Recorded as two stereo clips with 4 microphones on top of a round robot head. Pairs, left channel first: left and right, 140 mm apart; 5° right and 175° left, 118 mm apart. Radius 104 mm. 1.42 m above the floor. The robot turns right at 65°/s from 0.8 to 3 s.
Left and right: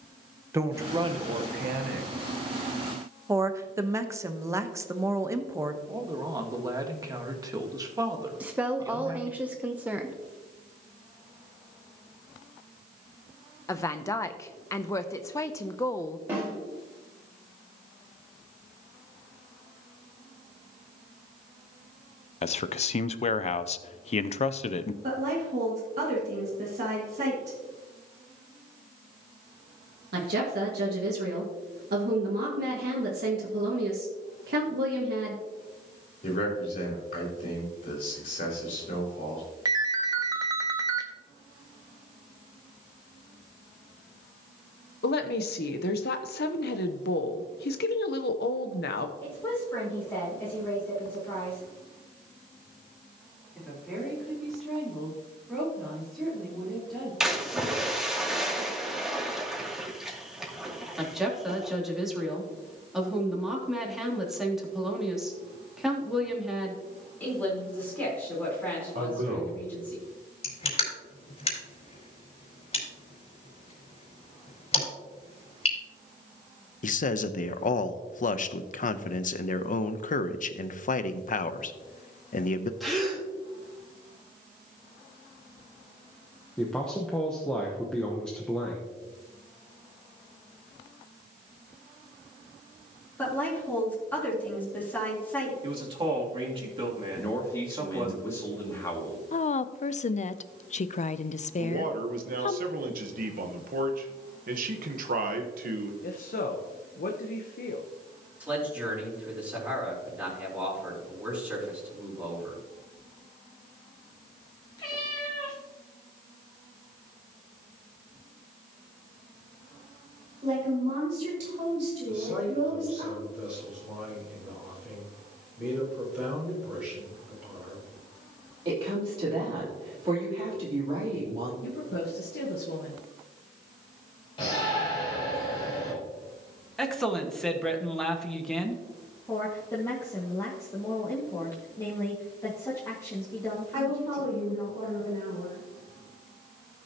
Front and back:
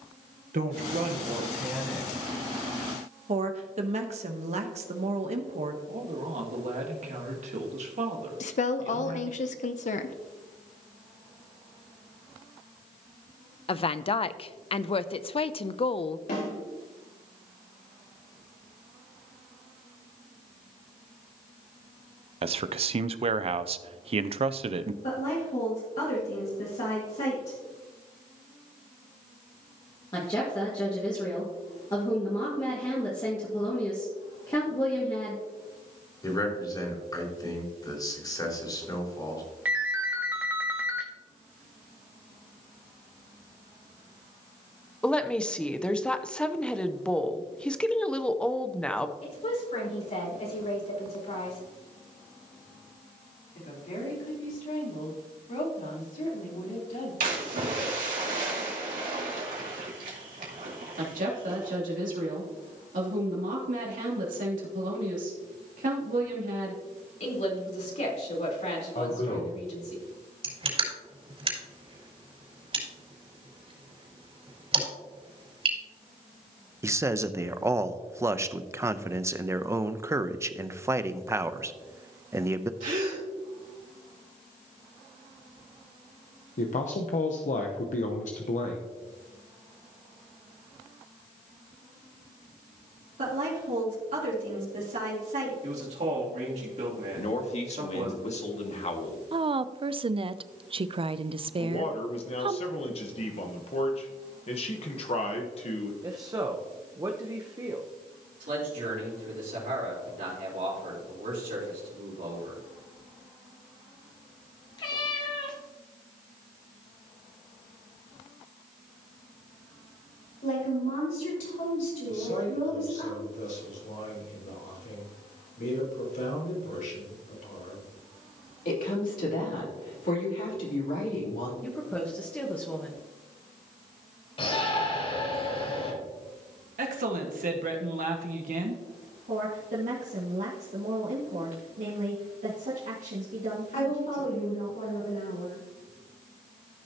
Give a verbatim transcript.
Don't run or panic. Or the maxim lacks the moral import. While they're on, the lad encountered Tilda's father. Dispel all anxious concern. A Van Dyke, and worth its weight in gold. As for Kasim's warehouse, he entrusted it. But life holds other things besides sight. Like Jephthah, judge of Israel, of whom the mock-mad Hamlet sang to Polonius, Count William had... They represent, I think, the successive snowfalls. Let me see, there's that seven-headed bull. He's getting a little old now. It's whispering, he said, as he raised it in surprise. If a fairy could be strangled, Brokan certainly would have done so. Like Jephthah, judge of Israel, of whom the mock-mad Hamlet sang to Polonius, Count William had... England was a sketch of what France was during the Regency. He says that they are all flushed with confidence in their own courage and fighting powers, and the ability... The Apostle Paul's life would be almost to blame. But life holds other things besides sight. He was a tall, rangy-built man. Northeast wind whistled and howled. Oh, Percinet, she cried in despair. The water was now um, several inches deep on the porch, and she contrived to... If so, what did he feel? Sledge journey through the Sahara could not have offered a worse surface to move over. Like a monster toadstool, the sight of the seven vessels lying in the offing made a profound impression upon her. It comes to that, for you have to be writing while you propose to steal this woman. Excellent, said Breton, laughing again. For the maxim lacks the moral import, namely, that such actions be done. I will follow you in a quarter of an hour.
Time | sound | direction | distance
0.5 | a woman speaking | 160° right | 1.2 m
3.3 | a woman speaking | 160° right | 1.0 m
5.9 | a man speaking | 155° right | 1.5 m
8.4 | a woman speaking | 10° right | 0.6 m
13.7 | a woman speaking | 25° left | 0.5 m
16.3 | a snare drum | 15° right | 4.5 m
22.4 | a man speaking | 135° left | 0.5 m
25.0 | a woman speaking | 45° right | 1.9 m
30.1 | a woman speaking | 75° right | 1.8 m
36.2 | a man speaking | 50° left | 3.5 m
39.6 | a ringtone | 120° right | 0.5 m
45.0 | a woman speaking | 75° left | 0.8 m
49.2 | a woman speaking | 15° left | 5 m
53.5 | a woman speaking | straight ahead | 4 m
57.2 | a splash | 175° right | 2.5 m
61.0 | a woman speaking | 175° right | 3 m
67.2 | a woman speaking | 10° left | 4 m
69.0 | a man speaking | 50° right | 3.5 m
70.4 | crushing | 135° left | 5 m
76.8 | a man speaking | 105° left | 0.8 m
82.8 | a gasp | straight behind | 3.5 m
86.6 | a man speaking | 5° left | 0.8 m
93.2 | a woman speaking | 170° left | 3.5 m
95.6 | a man speaking | 145° right | 3 m
97.1 | a man speaking | 15° left | 1.9 m
99.3 | a woman speaking | 125° left | 0.5 m
101.6 | a man speaking | 55° right | 1.1 m
106.0 | a man speaking | 110° left | 0.9 m
108.4 | a man speaking | 165° right | 4 m
114.8 | a cat meowing | 25° left | 1.0 m
120.4 | a woman speaking | 40° right | 5 m
122.1 | a man speaking | 10° right | 4.5 m
128.7 | a woman speaking | 25° right | 3 m
131.6 | a woman speaking | 70° left | 1.2 m
134.4 | a shout | 30° left | 4.5 m
136.8 | a man speaking | 175° left | 1.5 m
139.3 | a woman speaking | 160° left | 1.9 m
143.7 | a woman speaking | 20° right | 4.5 m